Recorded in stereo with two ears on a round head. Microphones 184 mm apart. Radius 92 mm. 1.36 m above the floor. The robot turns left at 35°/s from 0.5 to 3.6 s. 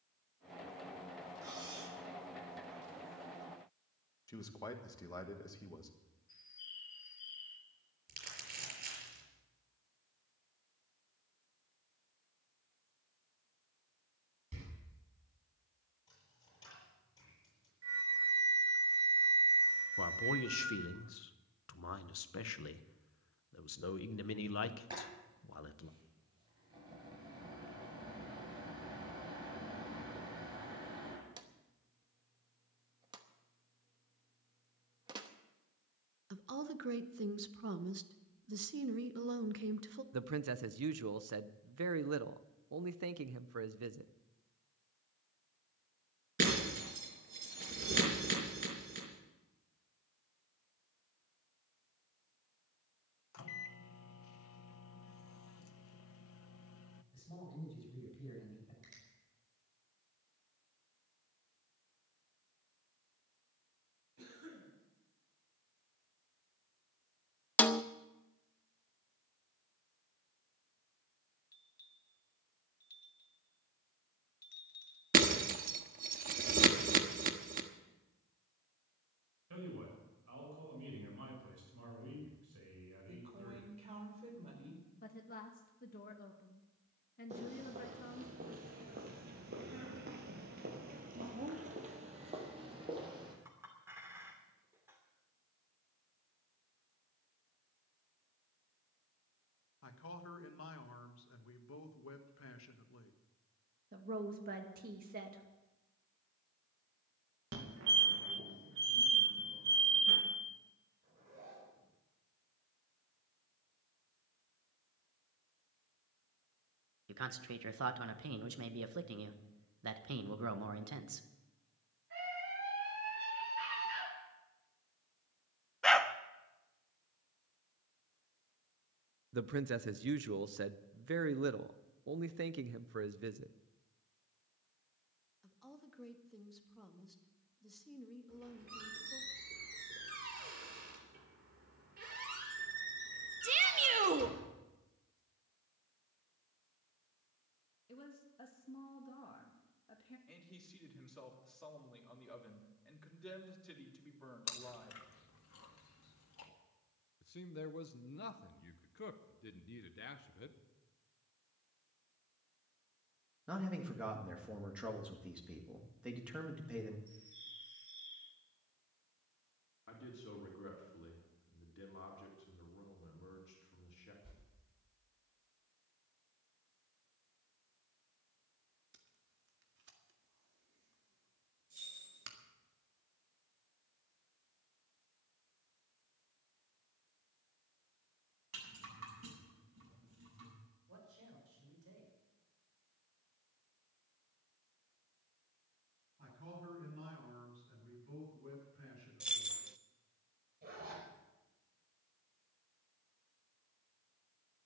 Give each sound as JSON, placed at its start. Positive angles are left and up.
{"t": 1.4, "sound": "cutlery clinking", "side_deg": -15, "distance_m": 7.0}
{"t": 4.3, "sound": "a man speaking", "side_deg": 20, "distance_m": 1.5}
{"t": 6.3, "sound": "a bird", "side_deg": 40, "distance_m": 2.5}
{"t": 8.1, "sound": "crumpling", "side_deg": -50, "distance_m": 5.5}
{"t": 14.5, "sound": "a door slam", "side_deg": -35, "distance_m": 7.0}
{"t": 16.1, "sound": "a dropped coin", "side_deg": 20, "distance_m": 8.0}
{"t": 17.8, "sound": "a flute", "side_deg": -80, "distance_m": 7.0}
{"t": 20.0, "sound": "a man speaking", "side_deg": 70, "distance_m": 0.9}
{"t": 24.9, "sound": "boiling", "side_deg": -25, "distance_m": 9.0}
{"t": 31.4, "sound": "a drawer", "side_deg": -20, "distance_m": 1.0}
{"t": 36.3, "sound": "a woman speaking", "side_deg": -60, "distance_m": 0.9}
{"t": 40.1, "sound": "a man speaking", "side_deg": -85, "distance_m": 0.7}
{"t": 46.4, "sound": "breaking glass", "side_deg": -45, "distance_m": 4.5}
{"t": 53.3, "sound": "a microwave", "side_deg": 75, "distance_m": 0.7}
{"t": 57.1, "sound": "a man speaking", "side_deg": 30, "distance_m": 6.0}
{"t": 58.8, "sound": "a finger snap", "side_deg": -40, "distance_m": 5.0}
{"t": 64.2, "sound": "a cough", "side_deg": -85, "distance_m": 7.5}
{"t": 67.6, "sound": "a snare drum", "side_deg": 10, "distance_m": 0.6}
{"t": 71.5, "sound": "a bell", "side_deg": 45, "distance_m": 2.0}
{"t": 75.1, "sound": "breaking glass", "side_deg": -40, "distance_m": 1.1}
{"t": 79.5, "sound": "a man speaking", "side_deg": -85, "distance_m": 7.0}
{"t": 83.1, "sound": "a woman speaking", "side_deg": -30, "distance_m": 4.5}
{"t": 85.0, "sound": "a woman speaking", "side_deg": 45, "distance_m": 1.4}
{"t": 87.3, "sound": "footsteps", "side_deg": -35, "distance_m": 3.5}
{"t": 93.5, "sound": "a clink", "side_deg": -15, "distance_m": 2.5}
{"t": 99.8, "sound": "a man speaking", "side_deg": 70, "distance_m": 1.5}
{"t": 103.9, "sound": "a woman speaking", "side_deg": -45, "distance_m": 2.0}
{"t": 107.5, "sound": "a fire alarm", "side_deg": -65, "distance_m": 2.5}
{"t": 111.0, "sound": "a zipper", "side_deg": -40, "distance_m": 6.0}
{"t": 117.1, "sound": "a man speaking", "side_deg": -80, "distance_m": 1.2}
{"t": 122.1, "sound": "a scream", "side_deg": -55, "distance_m": 9.5}
{"t": 125.8, "sound": "a dog barking", "side_deg": 5, "distance_m": 0.7}
{"t": 129.3, "sound": "a man speaking", "side_deg": -60, "distance_m": 0.6}
{"t": 135.4, "sound": "a woman speaking", "side_deg": 0, "distance_m": 1.7}
{"t": 138.3, "sound": "a squeak", "side_deg": -50, "distance_m": 5.5}
{"t": 143.4, "sound": "a shout", "side_deg": -40, "distance_m": 1.1}
{"t": 147.9, "sound": "a woman speaking", "side_deg": 25, "distance_m": 2.5}
{"t": 150.3, "sound": "a man speaking", "side_deg": 5, "distance_m": 3.0}
{"t": 154.5, "sound": "chewing", "side_deg": 80, "distance_m": 1.8}
{"t": 157.2, "sound": "a man speaking", "side_deg": 55, "distance_m": 1.0}
{"t": 163.5, "sound": "a man speaking", "side_deg": -5, "distance_m": 1.7}
{"t": 167.1, "sound": "a bird", "side_deg": -30, "distance_m": 9.0}
{"t": 169.9, "sound": "a man speaking", "side_deg": 60, "distance_m": 2.5}
{"t": 174.2, "sound": "a whoosh", "side_deg": -25, "distance_m": 5.5}
{"t": 178.9, "sound": "tape being pulled", "side_deg": -60, "distance_m": 1.8}
{"t": 181.7, "sound": "keys jangling", "side_deg": -40, "distance_m": 9.0}
{"t": 188.5, "sound": "a rattle", "side_deg": -75, "distance_m": 8.5}
{"t": 190.9, "sound": "a man speaking", "side_deg": -80, "distance_m": 6.0}
{"t": 196.2, "sound": "a man speaking", "side_deg": -40, "distance_m": 9.0}
{"t": 199.2, "sound": "keys jangling", "side_deg": -5, "distance_m": 0.6}
{"t": 200.6, "sound": "a zipper", "side_deg": -50, "distance_m": 5.5}